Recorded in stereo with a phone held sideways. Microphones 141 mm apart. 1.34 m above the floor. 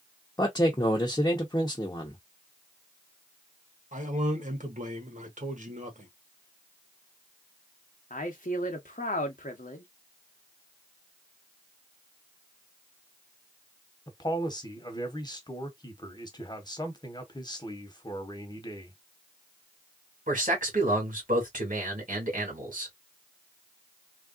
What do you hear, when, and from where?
0.4 s a man speaking: 25° left (ahead or behind), 0.8 m
3.9 s a man speaking: 65° right (ahead or behind), 1.4 m
8.1 s a man speaking: 75° left (ahead or behind), 0.8 m
14.1 s a man speaking: 30° left (ahead or behind), 1.0 m
20.3 s a man speaking: 75° right (ahead or behind), 2 m